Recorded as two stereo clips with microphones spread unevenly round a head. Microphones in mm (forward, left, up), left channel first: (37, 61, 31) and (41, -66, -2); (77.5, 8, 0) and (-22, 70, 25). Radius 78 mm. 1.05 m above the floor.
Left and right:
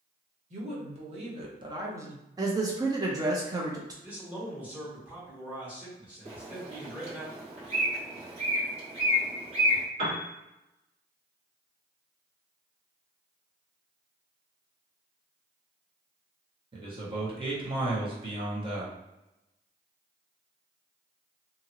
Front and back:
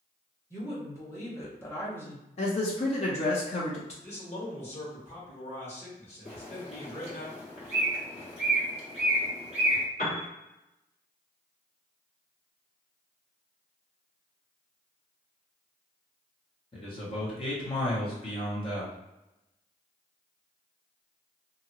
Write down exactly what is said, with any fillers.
You wouldn't believe it, but I was As this printed address covered t- This alone will serve to popularize sickness, and instead of being read out, It is about eight miles beyond that.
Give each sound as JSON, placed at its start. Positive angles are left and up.
{"t": 0.5, "sound": "a woman speaking", "azimuth_deg": -95, "distance_m": 1.4}
{"t": 2.4, "sound": "a man speaking", "azimuth_deg": -40, "distance_m": 0.6}
{"t": 4.0, "sound": "a man speaking", "azimuth_deg": -15, "distance_m": 1.3}
{"t": 6.2, "sound": "a bird", "azimuth_deg": -60, "distance_m": 1.7}
{"t": 10.0, "sound": "a piano", "azimuth_deg": -70, "distance_m": 1.9}
{"t": 16.7, "sound": "a man speaking", "azimuth_deg": -60, "distance_m": 1.2}